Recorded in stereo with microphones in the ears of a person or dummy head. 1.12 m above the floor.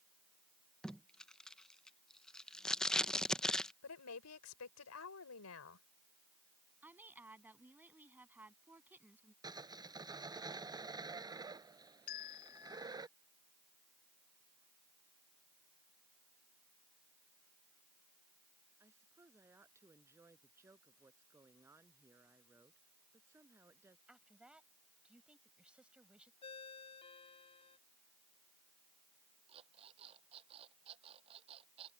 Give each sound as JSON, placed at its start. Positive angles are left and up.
{"t": 0.8, "sound": "tape being pulled", "side_deg": 0}
{"t": 3.8, "sound": "a woman speaking", "side_deg": 80}
{"t": 6.8, "sound": "a woman speaking", "side_deg": -10}
{"t": 9.4, "sound": "sawing", "side_deg": -25}
{"t": 12.1, "sound": "a bell", "side_deg": 50}
{"t": 18.8, "sound": "a woman speaking", "side_deg": -15}
{"t": 24.1, "sound": "a woman speaking", "side_deg": -5}
{"t": 26.4, "sound": "a ringtone", "side_deg": 30}
{"t": 29.5, "sound": "an alarm clock", "side_deg": -35}